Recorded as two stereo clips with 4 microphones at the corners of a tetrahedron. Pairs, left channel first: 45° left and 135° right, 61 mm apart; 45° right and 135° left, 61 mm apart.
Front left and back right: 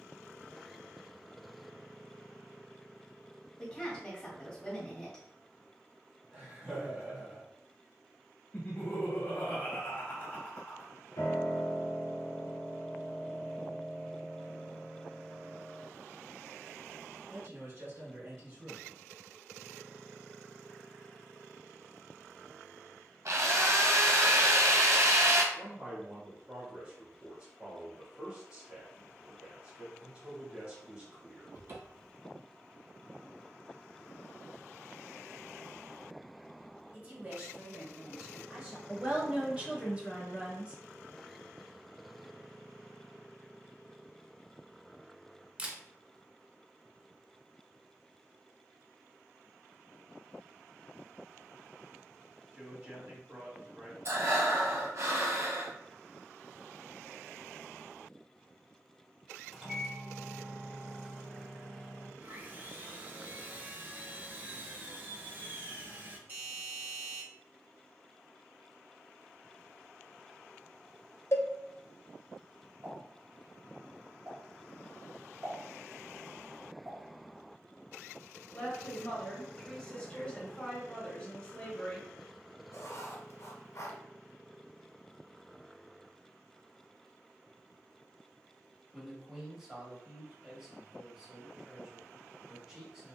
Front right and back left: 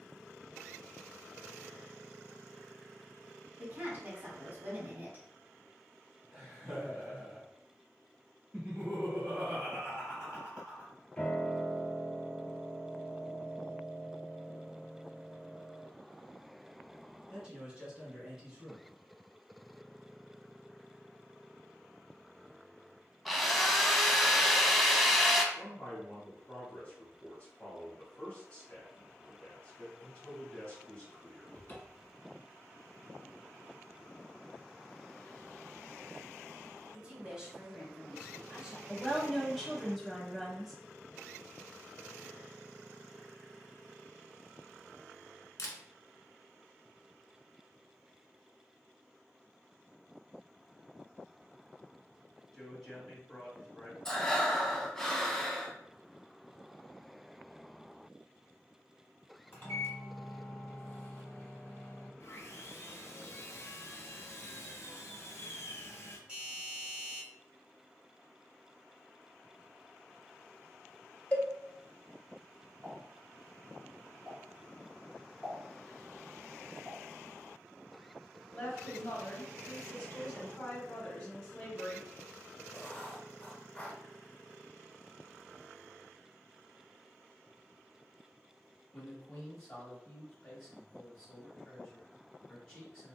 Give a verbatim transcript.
We can't mix up those women in it. Antino is just under Auntie's room. One by one, the progress reports followed the first step in the basket until the desk was clear. Did you wish for your information? A well-known children's rhyme runs. Joe gently brought his right. Left his mother, three sisters, and five brothers in slavery. When the queen saw the huge basin full of silver treasure, her cheeks and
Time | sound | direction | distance
3.6 | a woman speaking | 110° left | 1.3 m
6.3 | laughter | 160° right | 1.5 m
8.5 | laughter | 80° left | 1.2 m
11.2 | a piano | 30° left | 0.8 m
17.3 | a man speaking | 150° right | 1.9 m
23.2 | a drill | 135° right | 0.5 m
25.5 | a man speaking | 85° right | 1.3 m
31.5 | a cupboard door | 100° right | 0.8 m
36.9 | a woman speaking | 165° right | 1.2 m
38.9 | a woman speaking | 135° right | 1.0 m
45.6 | a camera shutter | 70° right | 0.6 m
52.5 | a man speaking | 135° right | 1.9 m
54.0 | breathing | 125° right | 0.6 m
59.5 | a microwave | 50° right | 0.9 m
62.2 | sawing | 85° right | 0.6 m
66.3 | a doorbell | 160° right | 1.7 m
71.3 | a cowbell | 15° left | 0.5 m
72.8 | a pop | 140° right | 2.0 m
78.5 | a woman speaking | straight ahead | 1.0 m
82.7 | writing | 20° left | 1.1 m
88.9 | a man speaking | 85° right | 0.9 m